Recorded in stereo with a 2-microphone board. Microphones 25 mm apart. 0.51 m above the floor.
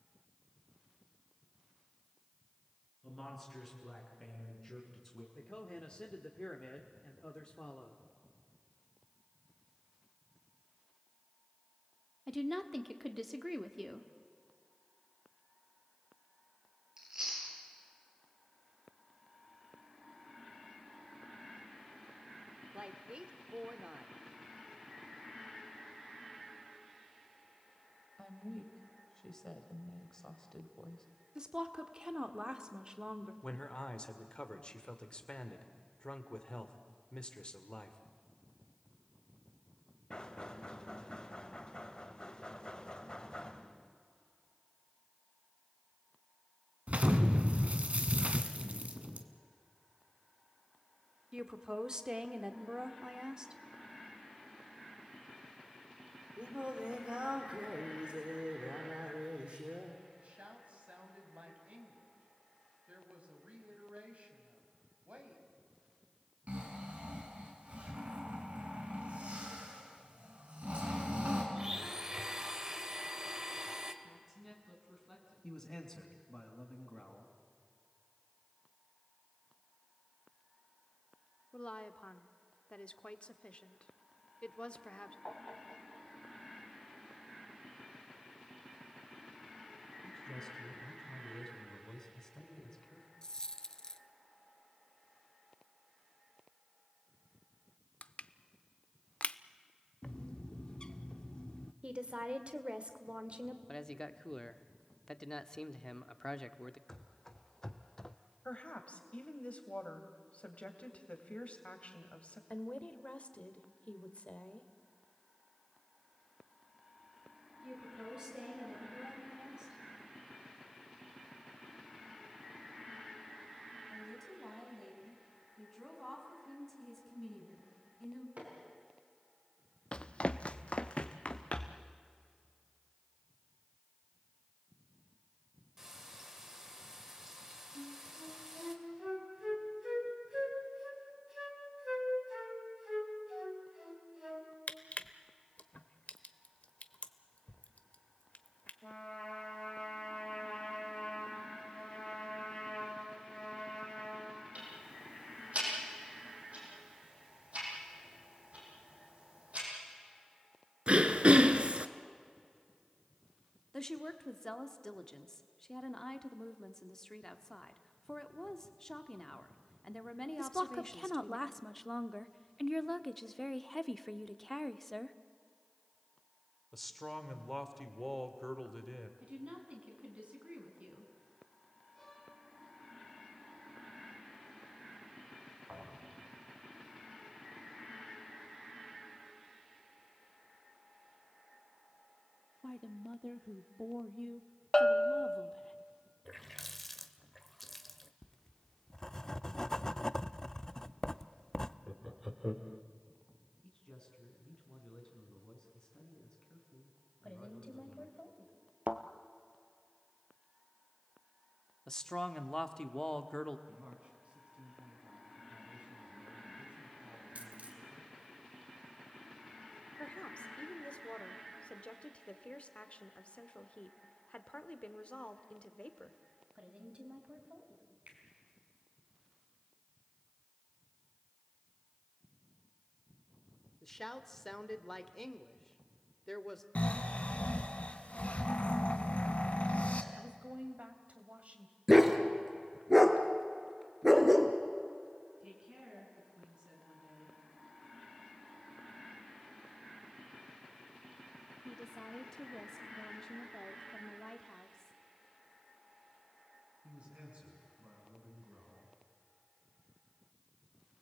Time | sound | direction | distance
3.0 | a man speaking | 5° left (ahead or behind) | 7 m
5.3 | a man speaking | 40° left (ahead or behind) | 1.3 m
12.3 | a woman speaking | 5° right (ahead or behind) | 1.1 m
17.0 | chewing | 25° right (ahead or behind) | 5.5 m
22.7 | a woman speaking | 45° right (ahead or behind) | 1.0 m
28.2 | a woman speaking | 20° left (ahead or behind) | 2 m
31.4 | a woman speaking | 35° right (ahead or behind) | 1.6 m
33.4 | a man speaking | 40° left (ahead or behind) | 1.9 m
40.1 | knocking | 35° left (ahead or behind) | 1.9 m
46.9 | an explosion | 65° right (ahead or behind) | 1.5 m
51.3 | a woman speaking | 30° right (ahead or behind) | 1.2 m
56.4 | singing | 50° right (ahead or behind) | 4 m
60.2 | a woman speaking | 65° right (ahead or behind) | 4 m
66.5 | snoring | 65° right (ahead or behind) | 4 m
71.5 | a blender | 25° right (ahead or behind) | 1.5 m
74.0 | a woman speaking | 5° right (ahead or behind) | 5.5 m
75.4 | a man speaking | 25° left (ahead or behind) | 3 m
81.5 | a woman speaking | 45° left (ahead or behind) | 1.1 m
85.2 | tapping | 70° left (ahead or behind) | 2.5 m
90.0 | a man speaking | 25° left (ahead or behind) | 3 m
93.2 | a dropped coin | 30° left (ahead or behind) | 0.7 m
98.0 | crushing | 60° left (ahead or behind) | 0.5 m
100.0 | a bird | 35° left (ahead or behind) | 0.9 m
101.8 | a woman speaking | 50° right (ahead or behind) | 1.6 m
103.7 | a man speaking | 25° left (ahead or behind) | 0.9 m
106.9 | running footsteps | 20° left (ahead or behind) | 1.7 m
108.5 | a woman speaking | 60° left (ahead or behind) | 2.5 m
112.5 | a woman speaking | 60° left (ahead or behind) | 1.7 m
117.6 | a woman speaking | 30° right (ahead or behind) | 7 m
123.9 | a woman speaking | 10° left (ahead or behind) | 4.5 m
128.4 | hammering | 80° right | 5 m
129.9 | running footsteps | 45° left (ahead or behind) | 0.7 m
135.8 | frying | 20° right (ahead or behind) | 2.5 m
137.8 | a flute | 20° right (ahead or behind) | 3.5 m
144.7 | crushing | 65° left (ahead or behind) | 0.9 m
148.8 | a trumpet | 35° left (ahead or behind) | 4.5 m
154.6 | ticking | 65° right (ahead or behind) | 7 m
160.9 | throat clearing | 50° right (ahead or behind) | 1.0 m
163.7 | a woman speaking | 20° left (ahead or behind) | 1.3 m
170.4 | a woman speaking | 5° left (ahead or behind) | 0.8 m
176.7 | a man speaking | 5° left (ahead or behind) | 1.8 m
179.2 | a woman speaking | 65° right (ahead or behind) | 4 m
181.9 | a violin | 10° left (ahead or behind) | 5.5 m
185.7 | a thud | 75° right (ahead or behind) | 8 m
192.6 | a woman speaking | 20° left (ahead or behind) | 0.8 m
194.7 | a bell | 25° left (ahead or behind) | 0.9 m
196.2 | a running tap | 5° left (ahead or behind) | 1.0 m
198.2 | writing | 20° left (ahead or behind) | 0.6 m
201.9 | laughter | 15° right (ahead or behind) | 1.3 m
203.6 | a man speaking | 30° left (ahead or behind) | 4 m
207.2 | a woman speaking | 35° left (ahead or behind) | 3.5 m
208.9 | a thud | 70° right (ahead or behind) | 1.2 m
211.9 | a man speaking | 20° left (ahead or behind) | 1.1 m
213.7 | a man speaking | 55° right (ahead or behind) | 4.5 m
217.3 | a dropped coin | 65° right (ahead or behind) | 1.9 m
220.0 | a woman speaking | 50° left (ahead or behind) | 1.4 m
226.6 | a woman speaking | 50° right (ahead or behind) | 3 m
228.1 | a finger snap | 80° right | 4.5 m
233.8 | a woman speaking | 10° left (ahead or behind) | 1.3 m
236.8 | snoring | 70° left (ahead or behind) | 1.7 m
240.2 | a woman speaking | 70° right (ahead or behind) | 2.5 m
241.9 | a dog barking | 10° right (ahead or behind) | 2 m
245.4 | a woman speaking | 40° right (ahead or behind) | 6 m
251.7 | a woman speaking | 20° left (ahead or behind) | 1.0 m
256.8 | a man speaking | 50° right (ahead or behind) | 6.5 m